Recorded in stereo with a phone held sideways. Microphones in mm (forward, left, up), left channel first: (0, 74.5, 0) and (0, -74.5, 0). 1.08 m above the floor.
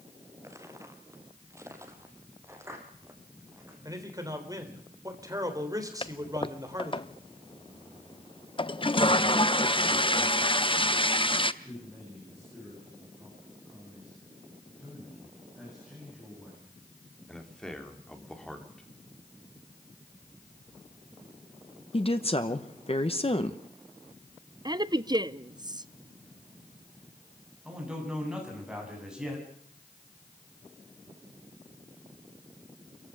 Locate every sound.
0.4 s footsteps: 20° right (ahead or behind), 1.5 m
3.9 s a man speaking: 25° right (ahead or behind), 3.5 m
6.0 s a toilet flushing: 35° left (ahead or behind), 0.6 m
11.6 s a man speaking: centre (ahead or behind), 9.5 m
17.3 s a man speaking: 5° left (ahead or behind), 3.5 m
21.9 s a woman speaking: 40° left (ahead or behind), 1.0 m
24.6 s a woman speaking: 30° right (ahead or behind), 0.5 m
27.6 s a man speaking: 5° right (ahead or behind), 8 m